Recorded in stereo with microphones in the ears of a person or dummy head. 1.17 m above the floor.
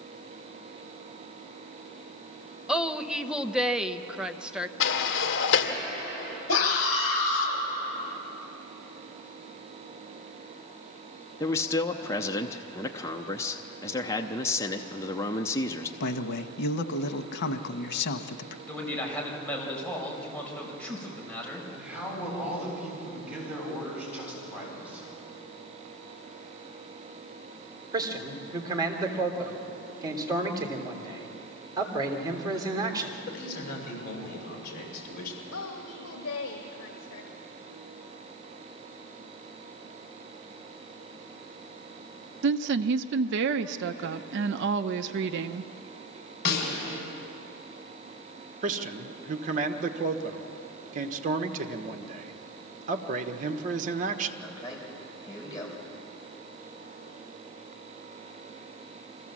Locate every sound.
2.7 s a woman speaking: 5° right (ahead or behind), 0.8 m
4.8 s a sliding door: 65° left (ahead or behind), 1.8 m
6.5 s a scream: 65° left (ahead or behind), 6.5 m
11.4 s a man speaking: 15° left (ahead or behind), 0.6 m
16.0 s a man speaking: 65° left (ahead or behind), 1.0 m
18.7 s a man speaking: 5° left (ahead or behind), 5 m
21.7 s a man speaking: 10° right (ahead or behind), 8 m
27.9 s a man speaking: 25° right (ahead or behind), 3 m
33.3 s a man speaking: 45° left (ahead or behind), 6 m
35.5 s a woman speaking: 75° left (ahead or behind), 1.7 m
42.4 s a woman speaking: 60° right (ahead or behind), 0.6 m
46.5 s a snare drum: 55° left (ahead or behind), 6 m
48.6 s a man speaking: 45° right (ahead or behind), 1.2 m
54.4 s a man speaking: 15° left (ahead or behind), 5.5 m